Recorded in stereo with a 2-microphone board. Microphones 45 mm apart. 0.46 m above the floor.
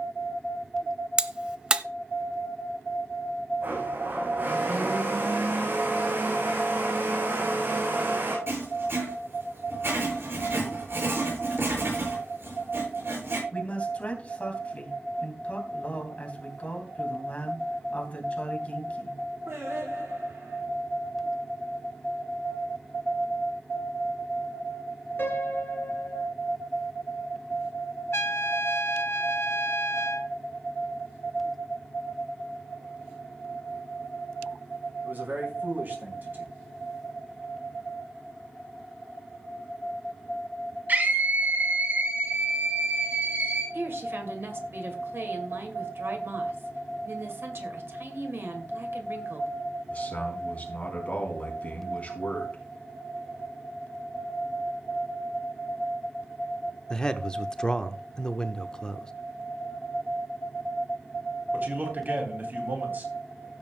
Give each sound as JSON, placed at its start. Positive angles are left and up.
{"t": 1.2, "sound": "a crack", "side_deg": -25, "distance_m": 0.8}
{"t": 3.6, "sound": "a blender", "side_deg": -50, "distance_m": 6.0}
{"t": 8.5, "sound": "writing", "side_deg": -60, "distance_m": 8.0}
{"t": 13.5, "sound": "a man speaking", "side_deg": 30, "distance_m": 3.5}
{"t": 19.5, "sound": "singing", "side_deg": -85, "distance_m": 7.0}
{"t": 25.2, "sound": "a piano", "side_deg": 50, "distance_m": 2.5}
{"t": 28.1, "sound": "a trumpet", "side_deg": 75, "distance_m": 0.8}
{"t": 35.0, "sound": "a man speaking", "side_deg": -50, "distance_m": 5.0}
{"t": 40.9, "sound": "a scream", "side_deg": -40, "distance_m": 3.5}
{"t": 43.7, "sound": "a woman speaking", "side_deg": -60, "distance_m": 2.0}
{"t": 49.9, "sound": "a man speaking", "side_deg": 30, "distance_m": 5.0}
{"t": 56.9, "sound": "a man speaking", "side_deg": 15, "distance_m": 0.7}
{"t": 61.5, "sound": "a man speaking", "side_deg": -45, "distance_m": 3.5}